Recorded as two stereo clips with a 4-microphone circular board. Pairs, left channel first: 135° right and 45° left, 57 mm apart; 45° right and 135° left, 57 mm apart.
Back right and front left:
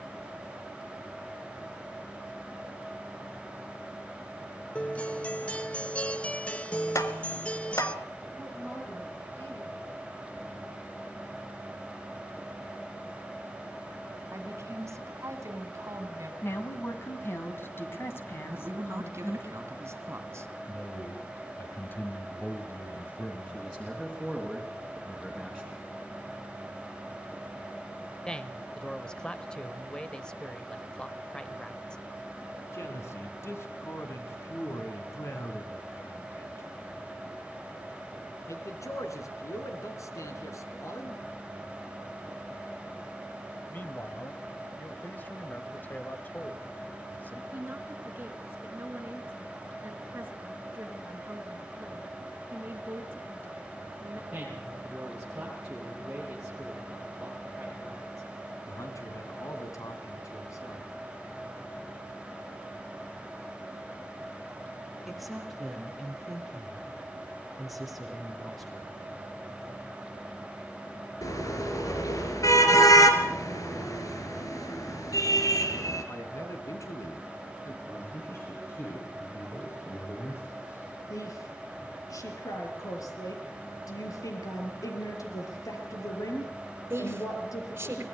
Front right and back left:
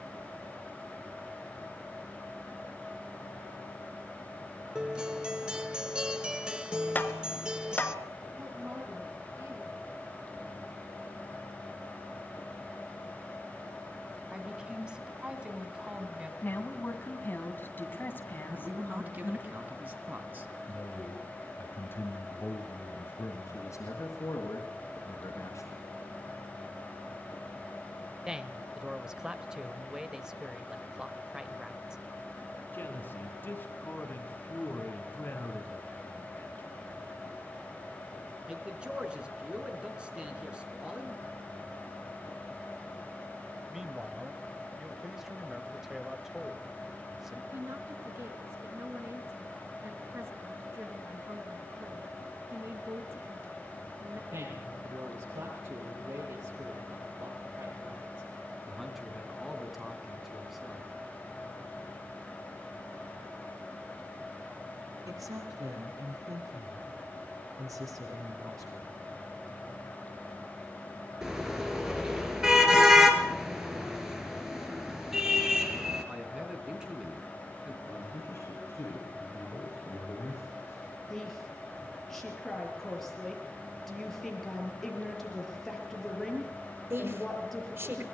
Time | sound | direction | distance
4.8 | a guitar | 170° right | 0.9 m
7.0 | tapping | 105° right | 1.6 m
8.3 | a woman speaking | 175° left | 10 m
14.3 | a woman speaking | 65° left | 3 m
16.4 | a woman speaking | 95° right | 2.5 m
18.5 | a man speaking | 80° left | 2.5 m
20.7 | a man speaking | 85° right | 2 m
23.5 | a man speaking | 55° right | 3.5 m
28.2 | a man speaking | 175° right | 1.0 m
32.7 | a man speaking | 100° right | 3.5 m
38.5 | a man speaking | 155° right | 3 m
43.7 | a man speaking | 150° right | 1.0 m
47.5 | a woman speaking | 100° left | 4 m
54.3 | a man speaking | 115° left | 7 m
58.7 | a man speaking | 140° right | 3.5 m
65.1 | a woman speaking | 135° left | 6 m
71.2 | a car horn | 145° right | 3 m
76.1 | a man speaking | 150° right | 3.5 m
77.8 | a man speaking | 90° right | 8 m
81.1 | a woman speaking | 130° right | 5.5 m
86.9 | a woman speaking | 95° left | 5.5 m